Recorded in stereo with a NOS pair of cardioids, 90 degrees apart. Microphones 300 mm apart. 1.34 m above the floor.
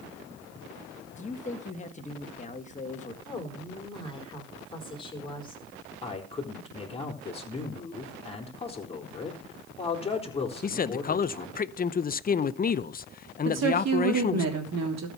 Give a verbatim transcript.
Do you think you have to do with galley slaves or... Oh my, how fussy she was. I couldn't make out this new move and puzzled over it, while Judge Wilson... He said the colors were pricked into the skin with needles, and but that Sir the operation was... Meadow knows,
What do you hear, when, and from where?
1.2 s a man speaking: 25° left, 1.9 m
3.2 s a woman speaking: 15° left, 4.5 m
6.0 s a man speaking: 20° left, 4 m
10.6 s a man speaking: 30° left, 0.7 m
13.4 s a woman speaking: 55° right, 3.5 m